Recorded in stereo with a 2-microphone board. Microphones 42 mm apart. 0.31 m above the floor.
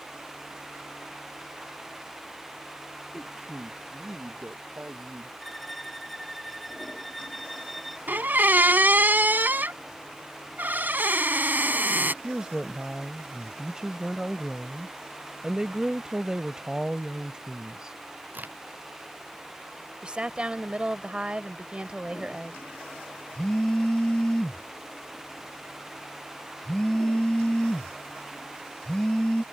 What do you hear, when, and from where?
3.1 s a man speaking: 45° right (ahead or behind)
5.4 s a violin: centre (ahead or behind)
8.1 s a squeak: 50° right (ahead or behind)
12.2 s a woman speaking: 20° right (ahead or behind)
18.3 s a crack: 50° right (ahead or behind)
20.0 s a woman speaking: 25° right (ahead or behind)
23.4 s a phone buzzing: 25° left (ahead or behind)